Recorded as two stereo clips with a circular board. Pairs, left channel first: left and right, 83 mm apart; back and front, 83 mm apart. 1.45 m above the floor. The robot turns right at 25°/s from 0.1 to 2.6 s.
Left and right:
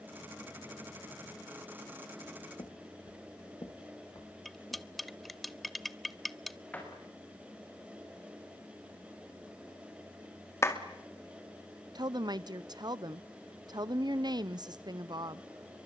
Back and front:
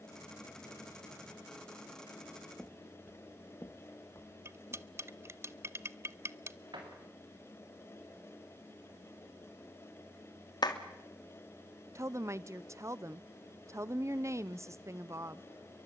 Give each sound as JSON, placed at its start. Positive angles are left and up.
{"t": 2.6, "sound": "footsteps", "azimuth_deg": 80, "distance_m": 2.5}
{"t": 4.5, "sound": "cutlery clinking", "azimuth_deg": 0, "distance_m": 0.7}
{"t": 6.7, "sound": "a door slam", "azimuth_deg": 20, "distance_m": 6.5}
{"t": 10.6, "sound": "a clap", "azimuth_deg": 145, "distance_m": 2.5}
{"t": 11.9, "sound": "a woman speaking", "azimuth_deg": -55, "distance_m": 0.6}